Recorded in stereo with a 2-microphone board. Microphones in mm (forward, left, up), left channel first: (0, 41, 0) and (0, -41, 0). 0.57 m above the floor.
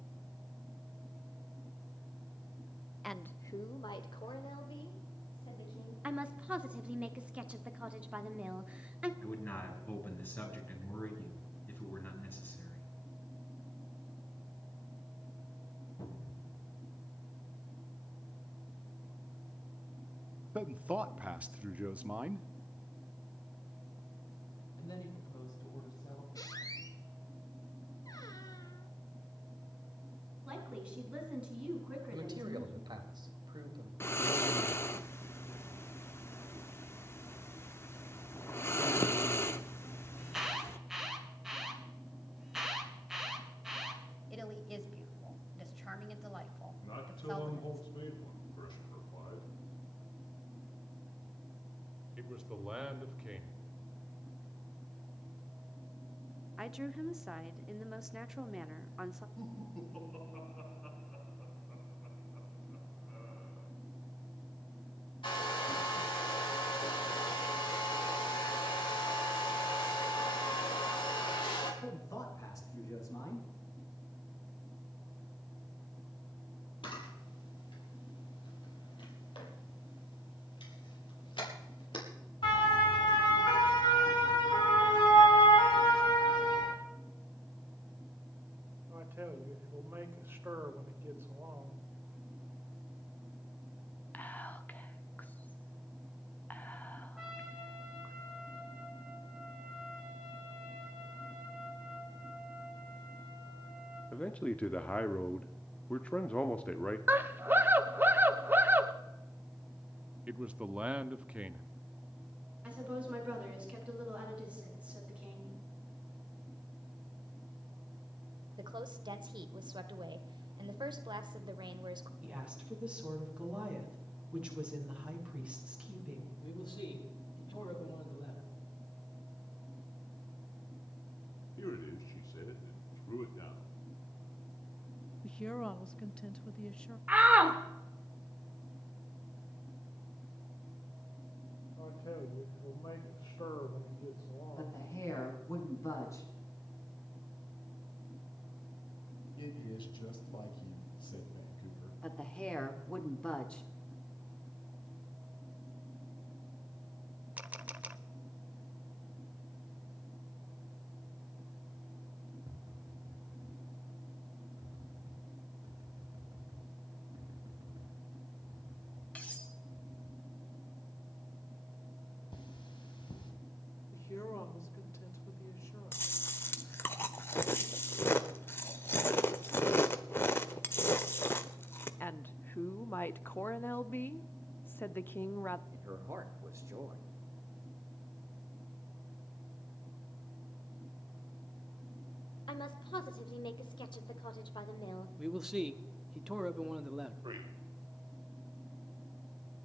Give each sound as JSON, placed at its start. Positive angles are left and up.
{"t": 3.0, "sound": "a woman speaking", "side_deg": 0, "distance_m": 0.8}
{"t": 6.0, "sound": "a woman speaking", "side_deg": -15, "distance_m": 1.5}
{"t": 9.2, "sound": "a man speaking", "side_deg": 25, "distance_m": 6.5}
{"t": 16.0, "sound": "a cupboard door", "side_deg": 60, "distance_m": 9.0}
{"t": 20.6, "sound": "a man speaking", "side_deg": -15, "distance_m": 0.8}
{"t": 24.8, "sound": "a woman speaking", "side_deg": 50, "distance_m": 4.0}
{"t": 26.4, "sound": "a squeak", "side_deg": 45, "distance_m": 1.3}
{"t": 30.4, "sound": "a woman speaking", "side_deg": -15, "distance_m": 5.0}
{"t": 32.1, "sound": "a man speaking", "side_deg": -60, "distance_m": 3.0}
{"t": 34.0, "sound": "snoring", "side_deg": 30, "distance_m": 0.8}
{"t": 40.2, "sound": "an alarm", "side_deg": -5, "distance_m": 2.5}
{"t": 44.3, "sound": "a woman speaking", "side_deg": 5, "distance_m": 3.0}
{"t": 46.8, "sound": "a man speaking", "side_deg": 80, "distance_m": 6.5}
{"t": 52.2, "sound": "a man speaking", "side_deg": -10, "distance_m": 2.0}
{"t": 56.6, "sound": "a woman speaking", "side_deg": -5, "distance_m": 1.0}
{"t": 59.4, "sound": "laughter", "side_deg": 5, "distance_m": 6.5}
{"t": 65.2, "sound": "a hair dryer", "side_deg": 80, "distance_m": 4.5}
{"t": 71.8, "sound": "a man speaking", "side_deg": 45, "distance_m": 6.0}
{"t": 76.8, "sound": "a camera shutter", "side_deg": 85, "distance_m": 5.5}
{"t": 82.4, "sound": "a siren", "side_deg": 85, "distance_m": 5.0}
{"t": 88.9, "sound": "a man speaking", "side_deg": -25, "distance_m": 2.5}
{"t": 94.1, "sound": "whispering", "side_deg": 20, "distance_m": 1.3}
{"t": 97.2, "sound": "a trumpet", "side_deg": -5, "distance_m": 5.5}
{"t": 104.1, "sound": "a man speaking", "side_deg": 15, "distance_m": 0.8}
{"t": 107.1, "sound": "a scream", "side_deg": -25, "distance_m": 1.5}
{"t": 110.3, "sound": "a man speaking", "side_deg": -15, "distance_m": 0.7}
{"t": 112.6, "sound": "a woman speaking", "side_deg": -15, "distance_m": 6.5}
{"t": 118.6, "sound": "a woman speaking", "side_deg": -65, "distance_m": 1.7}
{"t": 122.2, "sound": "a woman speaking", "side_deg": -15, "distance_m": 5.0}
{"t": 126.4, "sound": "a man speaking", "side_deg": 75, "distance_m": 9.0}
{"t": 131.6, "sound": "a man speaking", "side_deg": 45, "distance_m": 1.8}
{"t": 135.2, "sound": "a woman speaking", "side_deg": 10, "distance_m": 0.8}
{"t": 137.1, "sound": "a shout", "side_deg": -20, "distance_m": 2.0}
{"t": 141.8, "sound": "a man speaking", "side_deg": 55, "distance_m": 2.0}
{"t": 144.6, "sound": "a woman speaking", "side_deg": 40, "distance_m": 6.0}
{"t": 149.4, "sound": "a man speaking", "side_deg": 75, "distance_m": 4.5}
{"t": 152.0, "sound": "a woman speaking", "side_deg": 15, "distance_m": 1.6}
{"t": 157.4, "sound": "a camera shutter", "side_deg": -20, "distance_m": 0.7}
{"t": 162.5, "sound": "tapping", "side_deg": -50, "distance_m": 9.5}
{"t": 169.2, "sound": "cutlery clinking", "side_deg": 15, "distance_m": 1.8}
{"t": 172.3, "sound": "cutlery clinking", "side_deg": 75, "distance_m": 2.0}
{"t": 173.9, "sound": "a woman speaking", "side_deg": 35, "distance_m": 2.0}
{"t": 175.9, "sound": "chewing", "side_deg": 25, "distance_m": 0.9}
{"t": 182.0, "sound": "a woman speaking", "side_deg": 25, "distance_m": 0.7}
{"t": 185.7, "sound": "a man speaking", "side_deg": -35, "distance_m": 2.0}
{"t": 192.5, "sound": "a woman speaking", "side_deg": 70, "distance_m": 1.8}
{"t": 195.2, "sound": "a man speaking", "side_deg": -5, "distance_m": 0.9}
{"t": 197.2, "sound": "a man speaking", "side_deg": -70, "distance_m": 2.5}